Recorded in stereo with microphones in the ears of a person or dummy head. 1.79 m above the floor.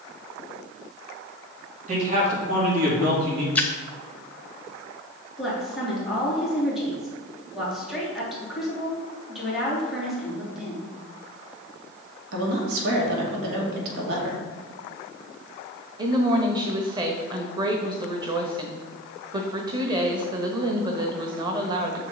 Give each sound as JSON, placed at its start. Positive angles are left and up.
{"t": 1.9, "sound": "a man speaking", "side_deg": -40, "distance_m": 3.0}
{"t": 3.5, "sound": "a splash", "side_deg": 10, "distance_m": 0.5}
{"t": 5.4, "sound": "a woman speaking", "side_deg": 0, "distance_m": 3.0}
{"t": 12.3, "sound": "a woman speaking", "side_deg": -65, "distance_m": 2.0}
{"t": 16.0, "sound": "a woman speaking", "side_deg": -25, "distance_m": 0.9}